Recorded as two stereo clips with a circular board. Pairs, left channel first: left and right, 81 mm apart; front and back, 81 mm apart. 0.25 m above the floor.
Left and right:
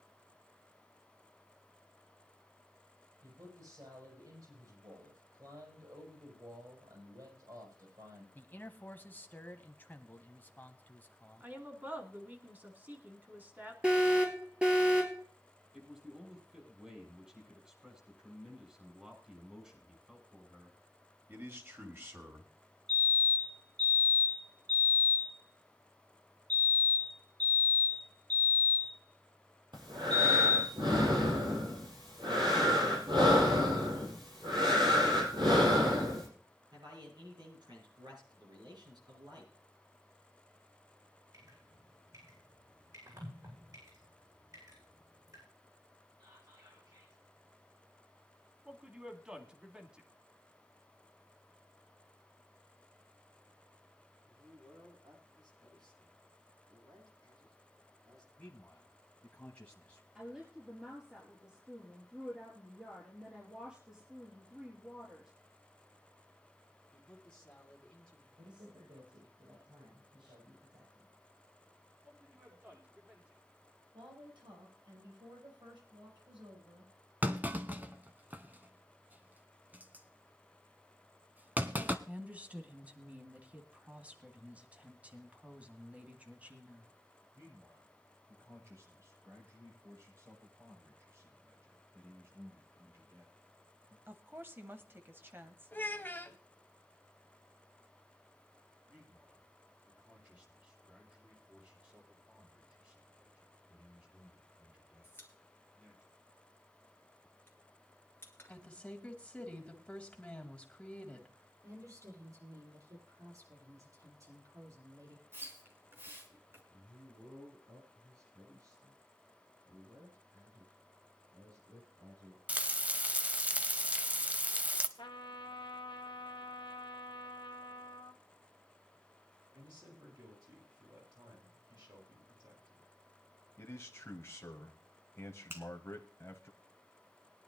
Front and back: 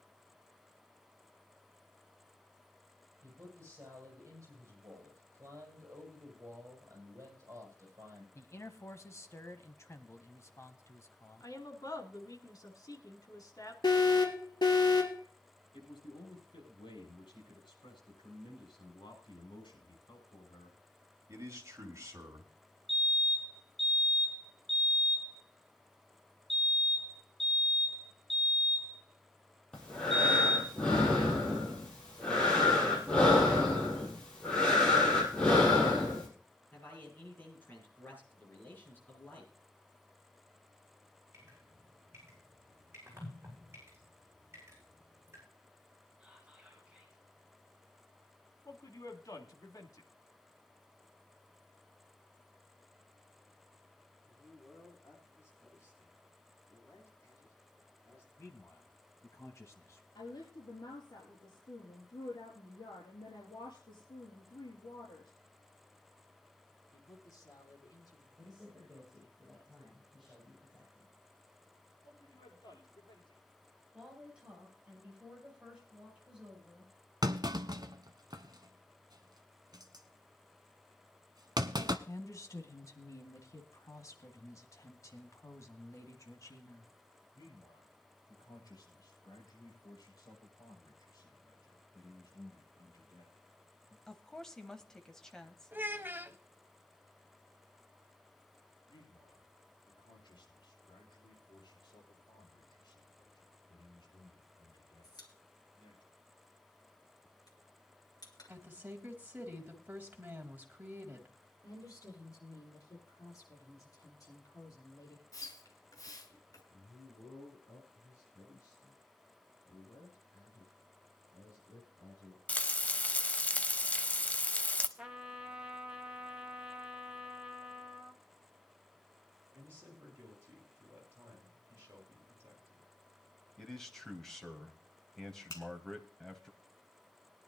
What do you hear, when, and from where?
3.2 s a man speaking: 125° right, 8.5 m
8.3 s a man speaking: 35° left, 1.3 m
11.4 s a woman speaking: 30° right, 2.5 m
13.8 s an alarm: 15° right, 4 m
15.7 s a man speaking: 10° right, 7 m
21.3 s a man speaking: 140° right, 2.5 m
22.9 s a fire alarm: 90° right, 5.5 m
29.7 s breathing: 80° right, 5.5 m
36.7 s a man speaking: 65° right, 9 m
41.3 s dripping: 125° right, 7 m
46.2 s whispering: 110° right, 1.7 m
48.6 s a man speaking: 15° right, 2 m
54.2 s a man speaking: 60° right, 9.5 m
58.4 s a man speaking: 25° left, 1.7 m
60.1 s a woman speaking: 10° right, 4.5 m
66.9 s a man speaking: 10° left, 3 m
68.4 s a man speaking: 95° right, 8.5 m
72.0 s a man speaking: 20° right, 8.5 m
73.9 s a woman speaking: 105° right, 7 m
77.2 s a clunk: 155° right, 0.9 m
82.1 s a woman speaking: 25° right, 1.7 m
87.3 s a man speaking: 40° right, 7 m
94.1 s a woman speaking: 80° right, 1.1 m
95.7 s a child speaking: 135° left, 1.0 m
98.9 s a man speaking: 20° right, 6.5 m
105.0 s a pop: 30° left, 2.5 m
108.5 s a woman speaking: 150° left, 1.7 m
111.6 s a woman speaking: 45° right, 6 m
115.3 s a splash: 35° right, 3 m
116.7 s a man speaking: 55° right, 5.5 m
122.5 s frying: 45° right, 0.7 m
125.0 s a trumpet: 100° left, 1.1 m
129.6 s a man speaking: 120° right, 5.5 m
133.6 s a man speaking: 80° left, 1.1 m
135.5 s a finger snap: 35° right, 1.9 m